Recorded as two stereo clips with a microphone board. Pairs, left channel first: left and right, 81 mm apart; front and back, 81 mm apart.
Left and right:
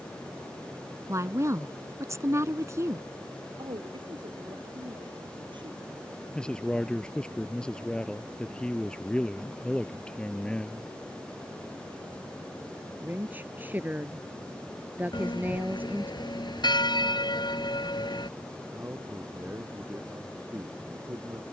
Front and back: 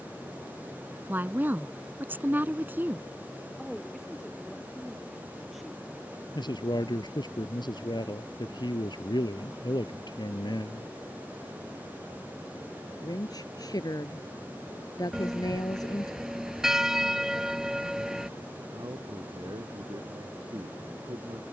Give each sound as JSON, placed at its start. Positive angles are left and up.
{"t": 1.1, "sound": "a woman speaking", "azimuth_deg": -125}
{"t": 3.6, "sound": "a woman speaking", "azimuth_deg": -90}
{"t": 6.3, "sound": "a man speaking", "azimuth_deg": 10}
{"t": 13.0, "sound": "a woman speaking", "azimuth_deg": -25}
{"t": 15.1, "sound": "a bell", "azimuth_deg": 100}
{"t": 18.7, "sound": "a man speaking", "azimuth_deg": -150}